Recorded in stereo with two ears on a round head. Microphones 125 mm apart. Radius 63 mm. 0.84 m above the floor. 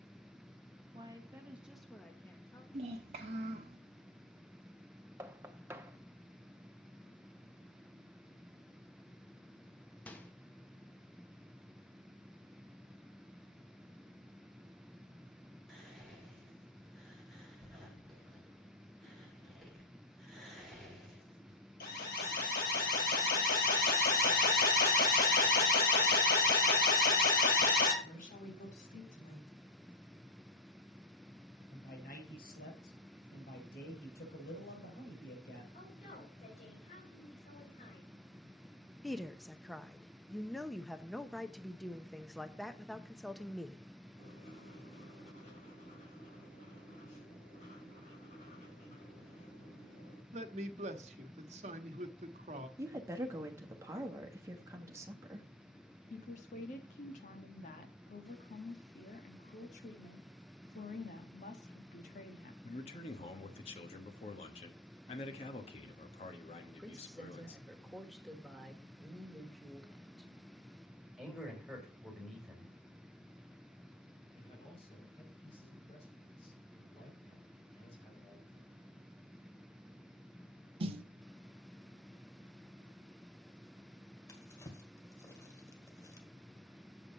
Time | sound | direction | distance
0.9 | a woman speaking | 30° right (ahead or behind) | 1.1 m
2.7 | a child speaking | 45° right (ahead or behind) | 0.7 m
5.2 | knocking | 15° right (ahead or behind) | 0.7 m
10.1 | a microwave | 10° left (ahead or behind) | 0.9 m
15.7 | whispering | centre (ahead or behind) | 2.5 m
21.8 | an alarm | 80° left | 6 m
28.0 | a woman speaking | 65° left (ahead or behind) | 2.5 m
31.7 | a man speaking | 80° left | 5.5 m
35.7 | a woman speaking | 55° left (ahead or behind) | 4 m
39.0 | a woman speaking | centre (ahead or behind) | 0.6 m
44.2 | writing | 55° left (ahead or behind) | 4.5 m
50.3 | a man speaking | 55° right (ahead or behind) | 1.2 m
52.8 | a woman speaking | 20° right (ahead or behind) | 1.4 m
56.1 | a woman speaking | 55° left (ahead or behind) | 1.4 m
62.6 | a man speaking | 45° left (ahead or behind) | 1.3 m
66.8 | a man speaking | centre (ahead or behind) | 1.4 m
71.2 | a man speaking | 5° right (ahead or behind) | 3.5 m
74.3 | a man speaking | 45° left (ahead or behind) | 4 m
80.8 | a snare drum | 40° right (ahead or behind) | 0.5 m
84.3 | a drawer | 20° left (ahead or behind) | 1.6 m